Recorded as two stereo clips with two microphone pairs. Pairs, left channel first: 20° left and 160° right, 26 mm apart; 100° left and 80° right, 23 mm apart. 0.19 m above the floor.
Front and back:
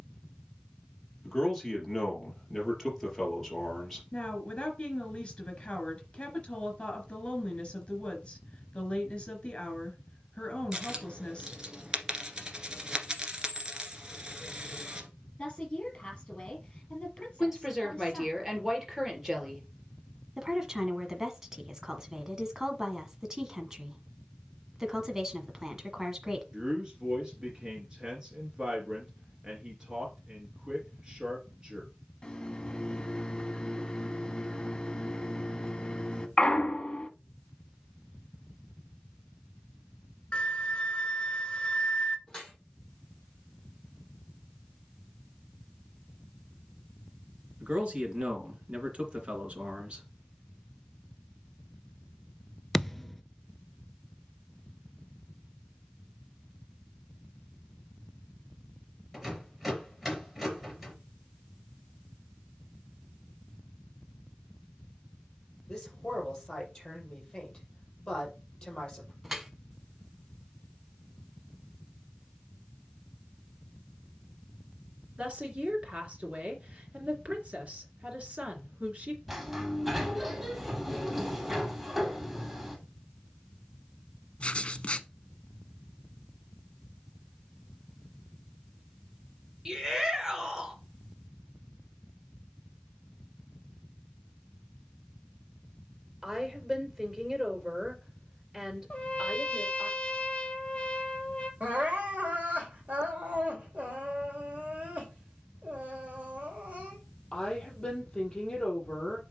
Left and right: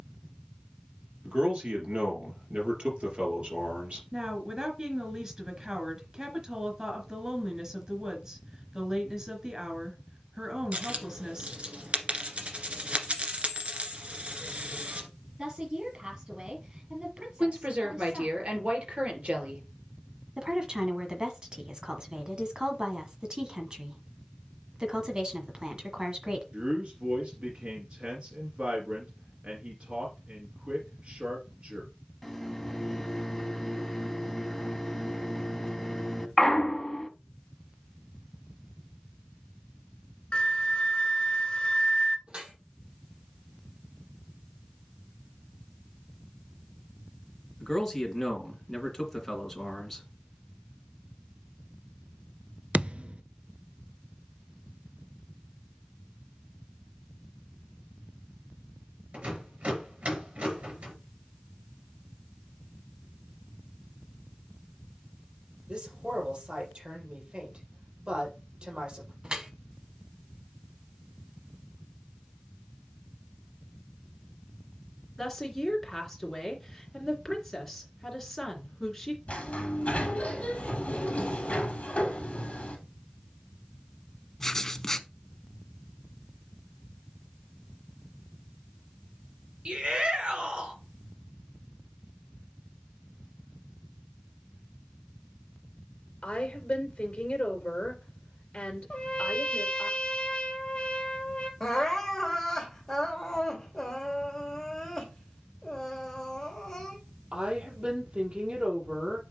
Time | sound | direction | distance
1.2 | a man speaking | 65° right | 3.5 m
4.1 | a woman speaking | 20° right | 3 m
10.7 | a dropped coin | 100° right | 1.5 m
15.4 | a woman speaking | 30° right | 4.5 m
17.4 | a woman speaking | 80° right | 3 m
20.4 | a woman speaking | 100° right | 1.5 m
26.5 | a man speaking | 95° right | 2 m
32.2 | a microwave | 25° left | 1.0 m
36.4 | a clunk | 35° left | 0.9 m
40.3 | a flute | 65° left | 0.9 m
42.3 | dripping | 45° right | 4.5 m
47.6 | a man speaking | 175° left | 3 m
52.7 | a thud | 60° right | 0.6 m
59.1 | a rattle | 75° right | 4 m
65.7 | a man speaking | 40° right | 5 m
69.2 | dripping | 80° right | 1.2 m
75.2 | a woman speaking | 175° left | 3 m
79.3 | a sliding door | 120° left | 2.5 m
84.4 | writing | 40° left | 0.6 m
89.7 | a shout | 90° right | 3 m
96.2 | a woman speaking | 130° left | 2.5 m
98.9 | a trumpet | 65° left | 1.0 m
101.6 | crying | 175° left | 3 m
107.3 | a woman speaking | 45° right | 4.5 m